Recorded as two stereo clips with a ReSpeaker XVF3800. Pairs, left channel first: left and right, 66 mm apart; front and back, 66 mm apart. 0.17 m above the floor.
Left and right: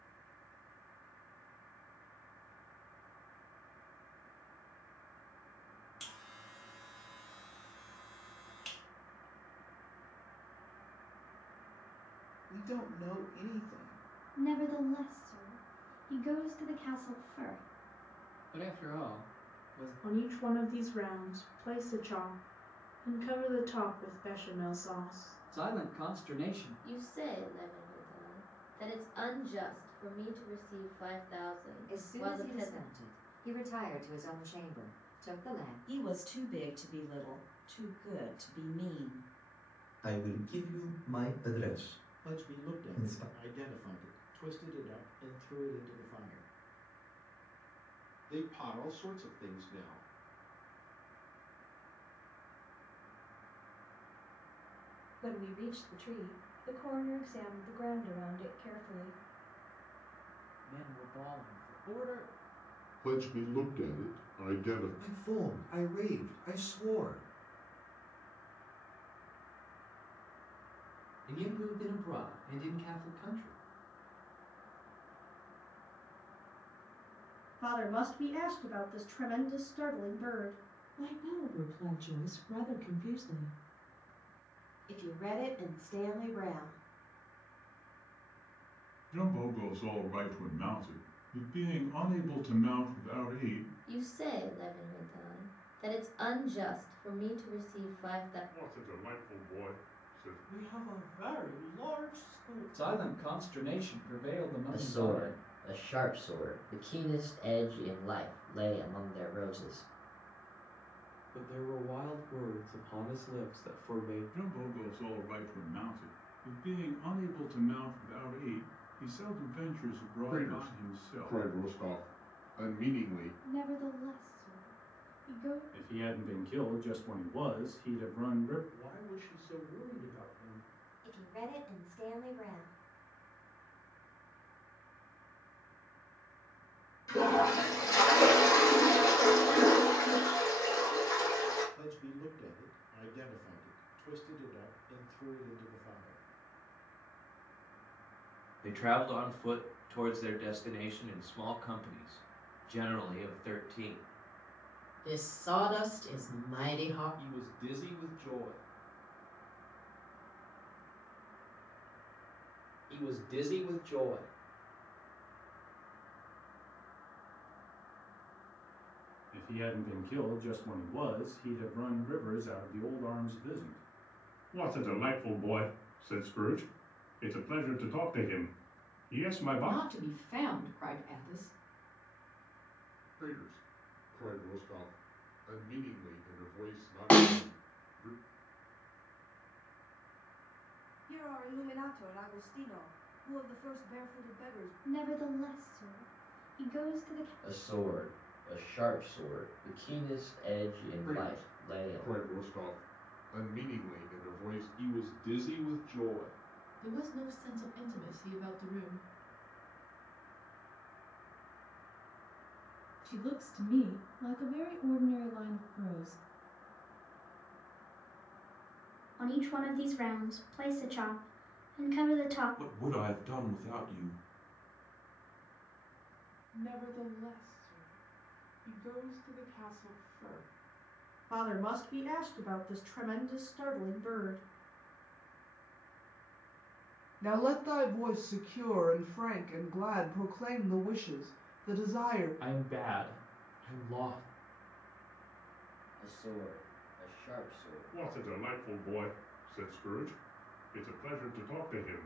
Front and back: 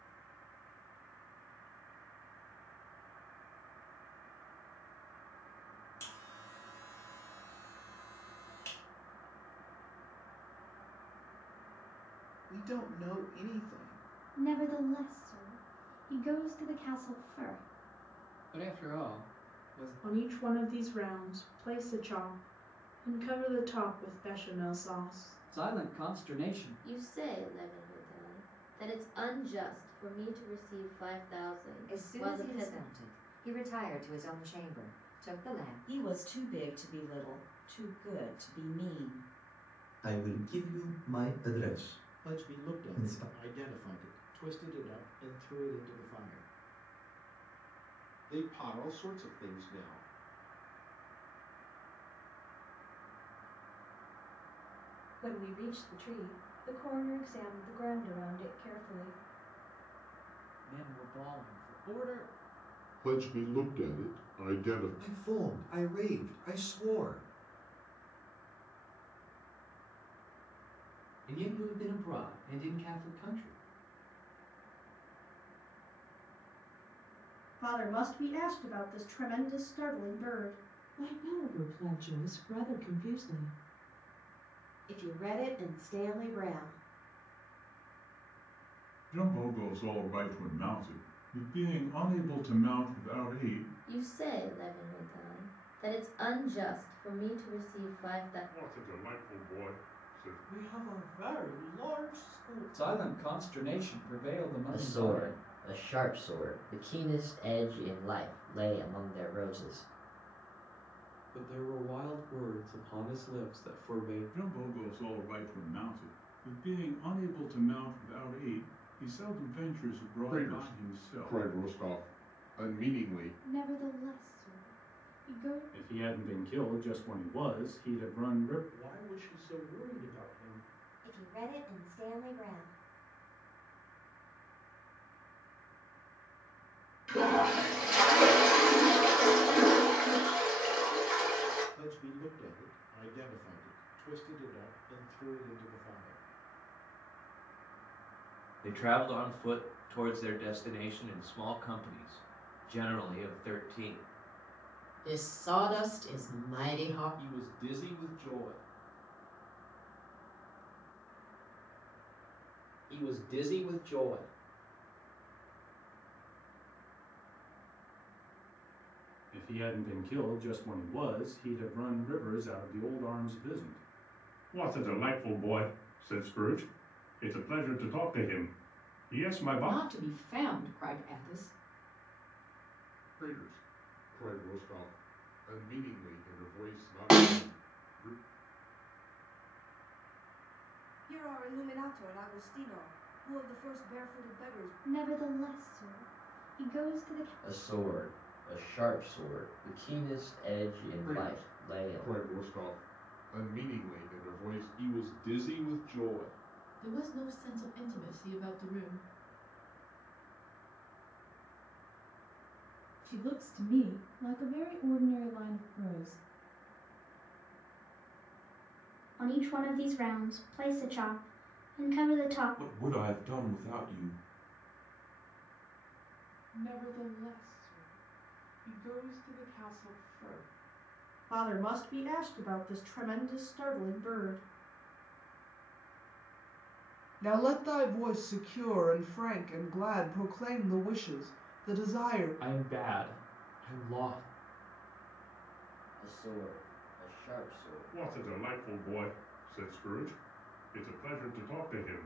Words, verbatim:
We don't know anything. Nevertheless, sir, he goes to the castle first. But after all, was... On each one of these rounds, place a chalk and cover the top with bechamel sauce. Silent consternation. You say, Levinhutin, that it's unjust for me to receive five thousand. As soon as he dismounted, he retired to his own chamber, took the lamp. He was too big to be little, too good to be mean. I will give you my address. Pudgby looked at it, identified it, twisted it up, and threw it into the fire. They pot all sorts of things now. When we reached the tree, the coroner examined the ground around it carefully. Men were bawling for order. Pudgby looked at it, identified. I foamed, I raved, I swore. And yet you have been abroad and in Catholic country. Father must be asked about this tremendous, startling bird. I know, replied Joyce, rather confusedly. If you read it in Stanley Brown. Jumbo goes all right when mounted, but being unable to mount without aid... You say, Levinhutin, that it's unjust for me to receive five thousand... What a delightful boy, said he. We have a very large school. Silent consternation prevailed among the sword, a sharp sword, the keenest edge in life, lay among their roses. But there were wild words upon his lips that forbade... Jumbo goes all right when mounted, but being unable to mount without aid, he seldom ventures abroad Traitors, by himself. Cried Rostóv, unmeaningly. Nevertheless, sir, he goes... If he hadn't been killed just when he was, he'd have run rip... Why was she so worried about him? If you read it in Stanley Brown. Pudgby looked at it, identified it, twisted it up, and threw it into the fire. They traveled on foot towards their destination in small companies, generally of thirteen. This sawdust is mighty hot. He was dizzy with joy. He was dizzy with joy. If he hadn't been killed just when he was, he'd have run rivers out of the old arms of Isn't. What a delightful boy, said Scrooge. It's a pleasure to talk to him. Yes, my boss. Not to be found, cried Athos. Traitors, cried Rostóv, unmeaningly in a voice not... Here are Illuminator and Agostino, who of the first barefooted beggars... Nevertheless, sir, he goes to the... A sword, a sharp sword, the keenest edge in Traitors, life, lay on... cried Rostóv, unmeaningly in a voice... He was dizzy with joy. There was no sense of intimacy about the room. She looks to me like a very ordinary line of prose. On each one of these rounds, place a chalk and cover the top. What would I have done without you? Nevertheless, sir, he goes to the castle first. Father must be asked about this tremendous, startling bird. Now let thy voice secure and frank and glad proclaim the wishes, the desire... I am bad. I am lost. A sword, a sharp sword. What a delightful boy, said Scrooge. It's a pleasure to talk to him.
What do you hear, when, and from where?
6.0 s a buzzer: straight ahead, 0.7 m
12.5 s a man speaking: 95° left, 1.8 m
14.4 s a woman speaking: 30° left, 1.6 m
18.5 s a man speaking: 60° left, 1.0 m
20.0 s a woman speaking: 90° left, 1.5 m
25.5 s a man speaking: 145° right, 1.2 m
26.8 s a woman speaking: 120° left, 1.3 m
31.9 s a woman speaking: 85° left, 1.7 m
35.9 s a woman speaking: straight ahead, 1.2 m
40.0 s a man speaking: 35° left, 1.9 m
42.2 s a man speaking: 125° right, 1.1 m
48.3 s a man speaking: 25° right, 1.1 m
55.2 s a woman speaking: 30° left, 1.3 m
60.7 s a man speaking: 70° right, 1.1 m
63.0 s a man speaking: 125° left, 1.2 m
65.0 s a man speaking: 90° left, 1.3 m
71.3 s a man speaking: 145° right, 1.6 m
77.6 s a woman speaking: 15° left, 2 m
81.0 s a woman speaking: 40° left, 1.9 m
84.9 s a woman speaking: 130° left, 1.4 m
89.1 s a man speaking: 15° right, 1.7 m
93.9 s a woman speaking: straight ahead, 1.2 m
98.5 s a man speaking: 5° left, 1.6 m
100.5 s a woman speaking: 140° left, 1.4 m
102.7 s a man speaking: 25° left, 2 m
104.7 s a man speaking: 155° left, 1.3 m
111.3 s a man speaking: 75° left, 1.2 m
114.3 s a man speaking: 50° right, 1.1 m
120.3 s a man speaking: 65° left, 1.1 m
123.4 s a woman speaking: 50° left, 1.8 m
125.7 s a man speaking: 30° right, 1.0 m
128.7 s a woman speaking: 90° left, 1.6 m
131.0 s a woman speaking: 170° left, 1.4 m
137.1 s a toilet flushing: 100° left, 1.3 m
141.8 s a man speaking: 5° left, 1.9 m
148.6 s a man speaking: straight ahead, 1.3 m
155.1 s a woman speaking: 75° left, 1.5 m
157.2 s a man speaking: 55° right, 1.3 m
162.9 s a man speaking: 10° left, 1.8 m
169.3 s a man speaking: 105° left, 1.5 m
174.5 s a man speaking: 30° left, 1.6 m
179.6 s a woman speaking: 105° left, 1.4 m
183.2 s a man speaking: 5° left, 2.0 m
187.1 s a snare drum: 120° left, 0.5 m
191.1 s a woman speaking: 95° left, 1.0 m
194.8 s a woman speaking: 155° left, 1.7 m
197.4 s a man speaking: 40° left, 2.0 m
201.1 s a man speaking: 150° left, 1.1 m
204.8 s a man speaking: 25° left, 1.9 m
206.8 s a woman speaking: 35° right, 1.6 m
213.1 s a woman speaking: 175° right, 1.7 m
219.2 s a woman speaking: 165° right, 1.0 m
222.6 s a man speaking: 170° left, 1.1 m
226.5 s a woman speaking: 45° left, 1.7 m
231.3 s a woman speaking: 135° right, 1.1 m
237.2 s a woman speaking: 75° right, 1.2 m
242.4 s a man speaking: 130° right, 1.2 m
246.0 s a man speaking: 15° left, 1.7 m
247.9 s a man speaking: 30° left, 1.9 m